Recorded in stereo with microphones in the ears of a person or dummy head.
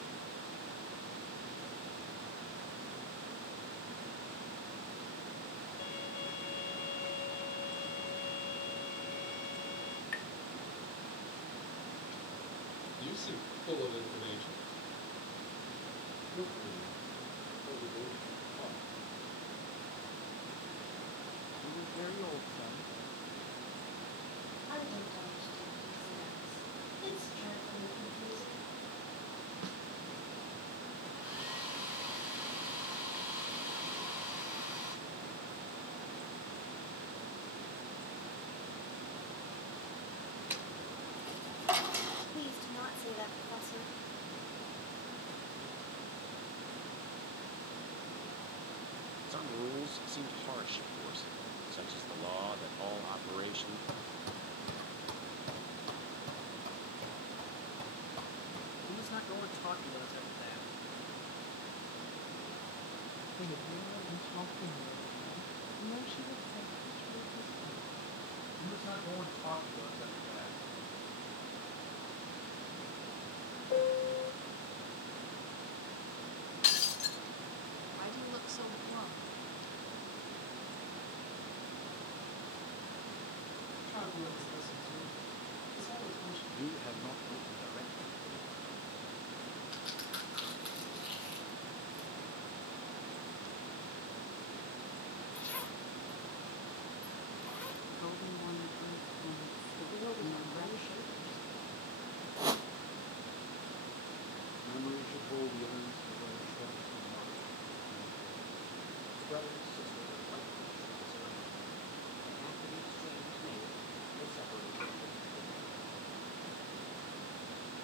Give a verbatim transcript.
You seem full of information. He was very old, son. I don't understand these things. It's dreadfully confusing. Please do not say that, Professor. Some rules seem harsh, of course, such as the law that all operations... Who's not going to talk to us after that? When the girl was talking to us, no, she was saying who's not going to talk to us after that? Why do you look so glum? You have not written directly. Golden one and earth planets. The wheel was on brown shoulders. Memories of old yearns of our troubles and love. Brothers, sisters, white sisters, surrounded. And after the exchange made, they separated.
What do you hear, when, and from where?
5.8 s a violin: 45° left (ahead or behind), 2.5 m
10.1 s tapping: 10° left (ahead or behind), 0.9 m
13.0 s a man speaking: 30° left (ahead or behind), 9 m
16.3 s a man speaking: 15° left (ahead or behind), 6 m
21.6 s a man speaking: 35° left (ahead or behind), 0.6 m
24.7 s a woman speaking: 5° right (ahead or behind), 10 m
29.6 s a snare drum: 75° right (ahead or behind), 0.7 m
31.1 s a hair dryer: 10° right (ahead or behind), 4.5 m
40.5 s a dropped coin: 10° right (ahead or behind), 1.6 m
42.3 s a woman speaking: 20° left (ahead or behind), 3.5 m
49.3 s a man speaking: 25° right (ahead or behind), 0.8 m
53.9 s footsteps: 60° right (ahead or behind), 3.5 m; by 58.7 s 25° right (ahead or behind), 7.5 m
58.8 s a man speaking: 50° left (ahead or behind), 2.0 m
63.4 s a woman speaking: 40° left (ahead or behind), 0.9 m
68.5 s a man speaking: 15° left (ahead or behind), 5.5 m
73.7 s a piano: 35° left (ahead or behind), 0.6 m
76.6 s breaking glass: 40° left (ahead or behind), 1.5 m
77.9 s a woman speaking: 75° right (ahead or behind), 1.6 m
83.8 s a woman speaking: 25° left (ahead or behind), 9 m
86.5 s a man speaking: 5° left (ahead or behind), 0.5 m
89.7 s a crack: centre (ahead or behind), 9 m
95.3 s a zipper: 10° left (ahead or behind), 1.0 m
97.9 s a woman speaking: 55° left (ahead or behind), 0.5 m
99.8 s a man speaking: 45° left (ahead or behind), 3 m
102.4 s a whoosh: 15° right (ahead or behind), 1.0 m
104.6 s a man speaking: 35° left (ahead or behind), 2 m
109.2 s a man speaking: 25° left (ahead or behind), 2.5 m
114.8 s dishes clattering: 15° left (ahead or behind), 9 m